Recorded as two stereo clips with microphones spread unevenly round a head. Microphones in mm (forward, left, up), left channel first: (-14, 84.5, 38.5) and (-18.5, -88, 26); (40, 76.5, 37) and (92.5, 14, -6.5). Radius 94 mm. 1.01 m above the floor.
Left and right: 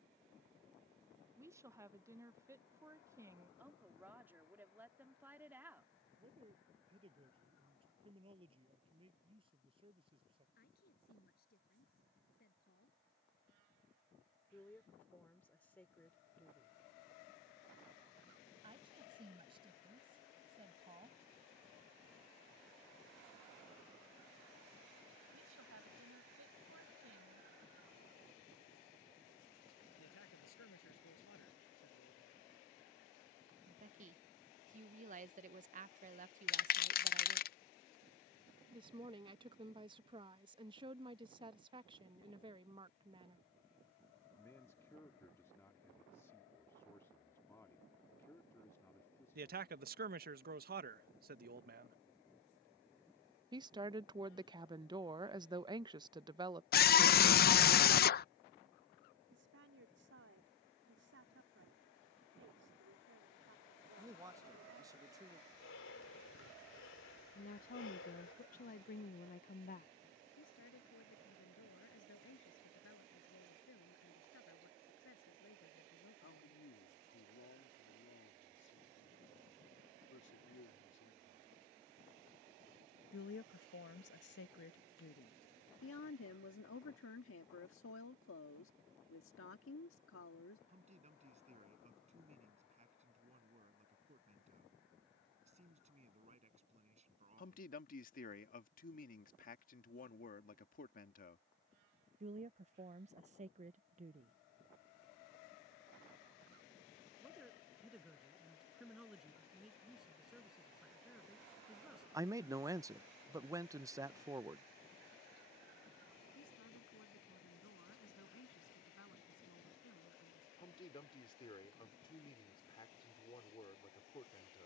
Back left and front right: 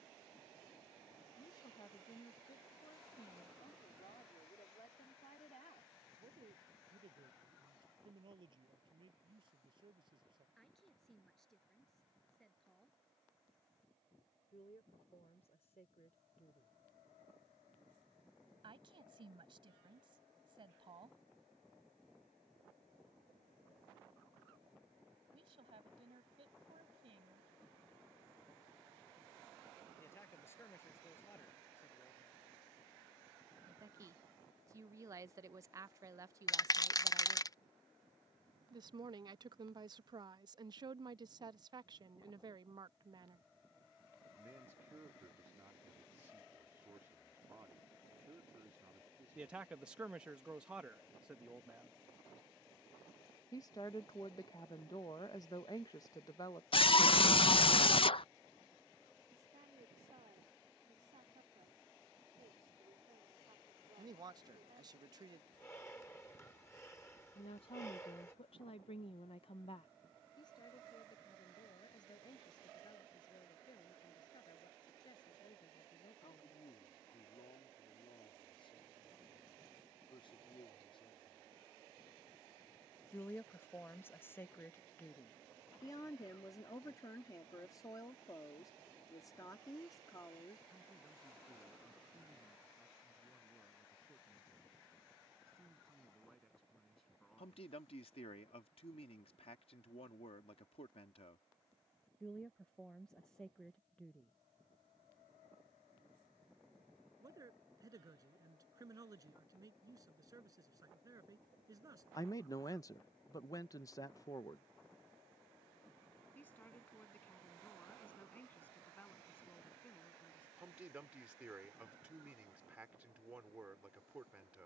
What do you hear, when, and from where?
1.4 s a woman speaking: 160° right
3.6 s a woman speaking: 170° right
6.2 s a man speaking: 30° right
10.6 s a woman speaking: 45° left
14.5 s a woman speaking: 170° left
18.6 s a woman speaking: 25° right
25.3 s a woman speaking: 90° right
30.0 s a man speaking: 75° left
33.7 s a woman speaking: 55° right
36.5 s a rattle: 70° left
38.7 s a woman speaking: 30° right
44.4 s a man speaking: 10° left
49.4 s a man speaking: 120° right
53.5 s a woman speaking: 155° right
56.7 s a scream: 105° left
59.3 s a woman speaking: 95° right
64.0 s a man speaking: 20° right
65.5 s breathing: 70° left
67.3 s a woman speaking: 110° left
70.4 s a woman speaking: 105° left
76.2 s a man speaking: 105° left
83.1 s a woman speaking: 60° left
85.8 s a woman speaking: 80° left
90.7 s a man speaking: 145° right
97.4 s a man speaking: 130° left
102.2 s a woman speaking: 125° right
107.2 s a man speaking: 5° right
112.1 s a man speaking: 155° right
116.3 s a woman speaking: 65° left
120.6 s a man speaking: 25° left